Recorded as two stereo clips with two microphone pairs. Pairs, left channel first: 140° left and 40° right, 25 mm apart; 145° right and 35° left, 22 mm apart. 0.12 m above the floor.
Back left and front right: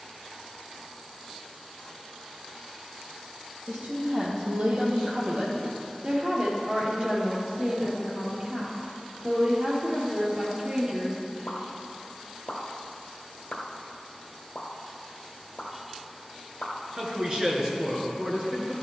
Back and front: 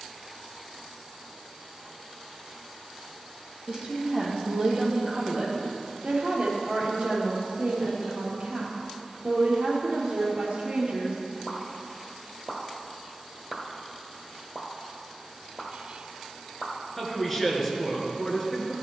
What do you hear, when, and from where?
3.7 s a woman speaking: 30° right, 3 m
6.0 s a woman speaking: 5° left, 2.5 m
11.5 s a pop: 115° left, 1.2 m
17.0 s a man speaking: 75° right, 1.9 m